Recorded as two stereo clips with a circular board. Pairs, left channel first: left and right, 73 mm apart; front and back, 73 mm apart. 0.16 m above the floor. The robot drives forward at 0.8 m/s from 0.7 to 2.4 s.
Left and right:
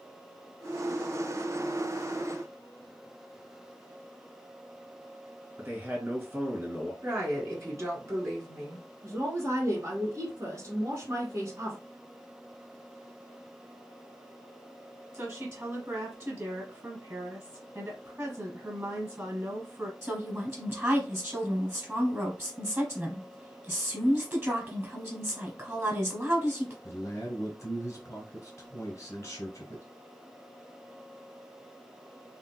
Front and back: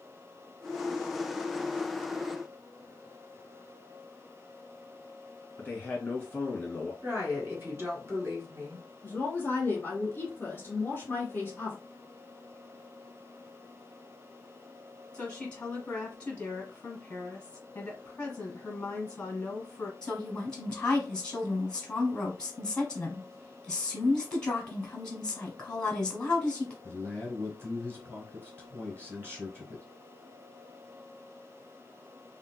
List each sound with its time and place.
5.6 s a man speaking: 60° right, 1.9 m
7.0 s a woman speaking: 130° right, 1.9 m
9.0 s a woman speaking: 55° right, 2 m
15.1 s a woman speaking: 65° right, 1.3 m
20.0 s a woman speaking: 70° right, 1.2 m
26.8 s a man speaking: 130° left, 1.8 m